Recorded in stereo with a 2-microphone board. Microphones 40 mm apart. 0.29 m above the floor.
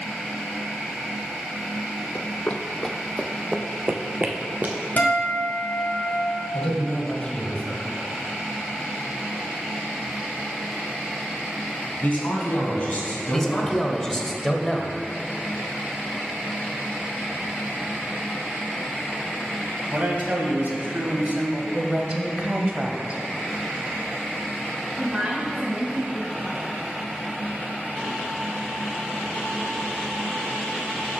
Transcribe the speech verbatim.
These archaeologists don't, These archaeologists don't know. What I tell you is a true and simple. We're writing a contract. The mind is an infinite.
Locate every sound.
2.1 s running footsteps: 55° left (ahead or behind), 0.6 m; by 4.9 s 40° right (ahead or behind), 1.5 m
5.0 s a guitar: 40° left (ahead or behind), 1.9 m
6.5 s a man speaking: 20° left (ahead or behind), 1.5 m
12.0 s a man speaking: 40° left (ahead or behind), 1.8 m
13.3 s a man speaking: 15° left (ahead or behind), 0.9 m
19.9 s a man speaking: 45° right (ahead or behind), 1.5 m
21.7 s a woman speaking: 35° right (ahead or behind), 1.1 m
25.0 s a woman speaking: 30° right (ahead or behind), 1.4 m